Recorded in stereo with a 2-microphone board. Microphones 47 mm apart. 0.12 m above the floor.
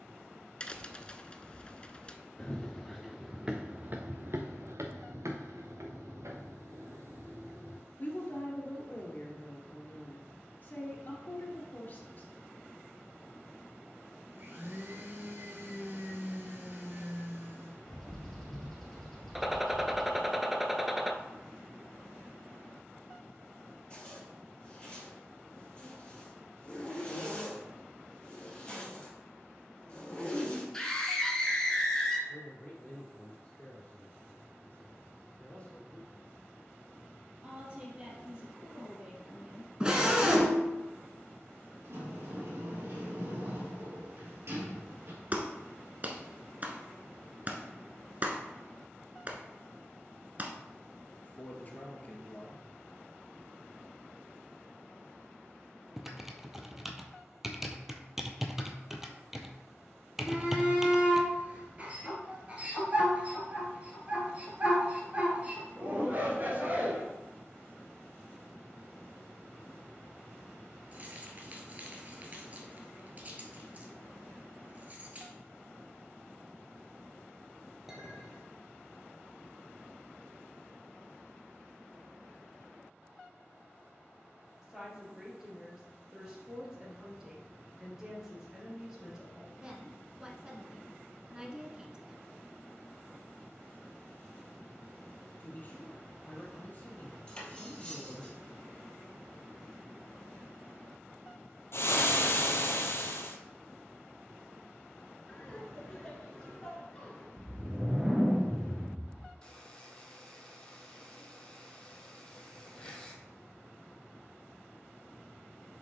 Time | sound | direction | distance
0.6 | a crack | 25° left (ahead or behind) | 0.6 m
2.4 | running footsteps | 15° left (ahead or behind) | 1.3 m
8.0 | a woman speaking | 35° left (ahead or behind) | 2.5 m
14.3 | a blender | 50° right (ahead or behind) | 1.7 m
17.9 | a bird | 10° left (ahead or behind) | 1.8 m
19.4 | a gunshot | 5° right (ahead or behind) | 0.6 m
23.9 | a zipper | 20° left (ahead or behind) | 3 m
30.7 | a scream | 15° left (ahead or behind) | 1.5 m
32.3 | a man speaking | 25° left (ahead or behind) | 3 m
37.4 | a woman speaking | 20° right (ahead or behind) | 4 m
39.8 | a scream | 20° right (ahead or behind) | 1.2 m
41.8 | a sliding door | 60° right (ahead or behind) | 3 m
45.3 | a clap | 35° right (ahead or behind) | 1.0 m
51.2 | a man speaking | 35° left (ahead or behind) | 1.9 m
56.0 | typing on a keyboard | 10° right (ahead or behind) | 0.8 m
60.3 | a shout | 30° right (ahead or behind) | 2.5 m
65.8 | a shout | 40° right (ahead or behind) | 2.5 m
70.9 | keys jangling | 35° right (ahead or behind) | 1.6 m
77.9 | a clink | 5° right (ahead or behind) | 2 m
84.6 | a woman speaking | 10° right (ahead or behind) | 3 m
89.6 | a woman speaking | 15° right (ahead or behind) | 1.1 m
95.4 | a man speaking | 35° left (ahead or behind) | 3 m
97.3 | cutlery clinking | 20° left (ahead or behind) | 1.8 m
101.7 | frying | 60° left (ahead or behind) | 0.8 m
105.3 | laughter | 20° left (ahead or behind) | 1.2 m
107.4 | a whoosh | 15° right (ahead or behind) | 0.9 m
109.4 | a buzzer | 20° left (ahead or behind) | 1.6 m